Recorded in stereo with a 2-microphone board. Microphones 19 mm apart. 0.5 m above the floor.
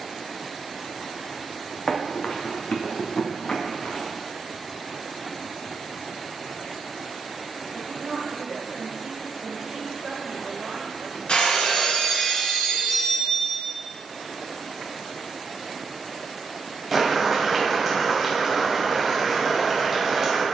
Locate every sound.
1.9 s running footsteps: 70° left (ahead or behind), 2 m; by 4.1 s 80° left, 3 m
7.7 s a woman speaking: 35° right (ahead or behind), 1.8 m
11.3 s breaking glass: 70° left (ahead or behind), 3 m
16.9 s boiling: 5° right (ahead or behind), 3 m